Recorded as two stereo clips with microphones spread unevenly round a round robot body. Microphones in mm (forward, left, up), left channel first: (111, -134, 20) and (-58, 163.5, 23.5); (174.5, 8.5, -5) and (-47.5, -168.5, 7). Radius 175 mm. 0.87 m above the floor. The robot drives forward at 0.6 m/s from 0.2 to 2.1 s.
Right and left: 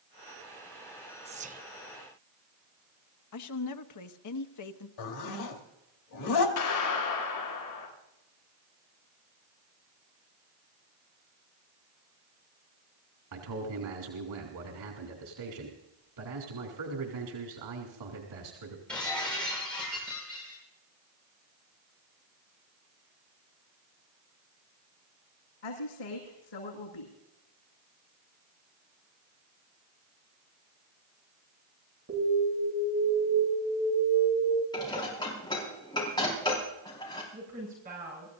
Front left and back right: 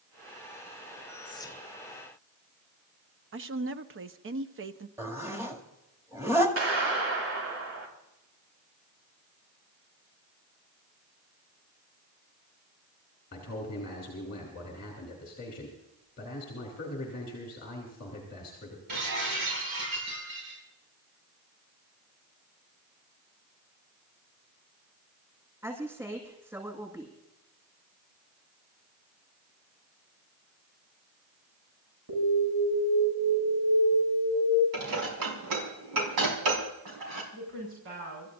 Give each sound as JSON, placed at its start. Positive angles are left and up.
{"t": 1.2, "sound": "whispering", "azimuth_deg": 70, "distance_m": 0.8}
{"t": 3.3, "sound": "a woman speaking", "azimuth_deg": -95, "distance_m": 1.0}
{"t": 5.0, "sound": "a zipper", "azimuth_deg": -60, "distance_m": 2.5}
{"t": 6.6, "sound": "a clap", "azimuth_deg": -105, "distance_m": 8.0}
{"t": 13.3, "sound": "a man speaking", "azimuth_deg": 105, "distance_m": 3.0}
{"t": 18.9, "sound": "breaking glass", "azimuth_deg": -145, "distance_m": 8.5}
{"t": 25.6, "sound": "a woman speaking", "azimuth_deg": -60, "distance_m": 7.5}
{"t": 32.1, "sound": "an alarm", "azimuth_deg": 175, "distance_m": 8.0}
{"t": 34.7, "sound": "dishes clattering", "azimuth_deg": -140, "distance_m": 5.0}
{"t": 37.3, "sound": "a woman speaking", "azimuth_deg": -175, "distance_m": 6.0}